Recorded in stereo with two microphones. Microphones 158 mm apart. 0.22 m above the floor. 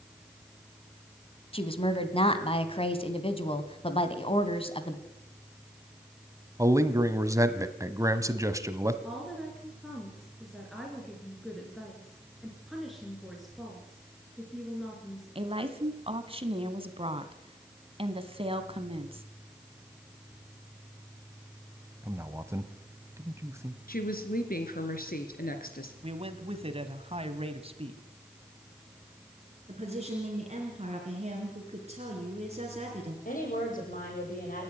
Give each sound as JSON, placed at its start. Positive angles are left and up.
{"t": 1.5, "sound": "a woman speaking", "side_deg": 35, "distance_m": 1.9}
{"t": 6.6, "sound": "a man speaking", "side_deg": -20, "distance_m": 1.4}
{"t": 9.0, "sound": "a woman speaking", "side_deg": 0, "distance_m": 4.0}
{"t": 15.3, "sound": "a woman speaking", "side_deg": -35, "distance_m": 1.8}
{"t": 22.0, "sound": "a man speaking", "side_deg": -15, "distance_m": 1.0}
{"t": 23.9, "sound": "a woman speaking", "side_deg": 70, "distance_m": 3.0}
{"t": 26.0, "sound": "a man speaking", "side_deg": -40, "distance_m": 1.8}
{"t": 29.7, "sound": "a woman speaking", "side_deg": -45, "distance_m": 3.5}
{"t": 33.2, "sound": "a woman speaking", "side_deg": 60, "distance_m": 8.0}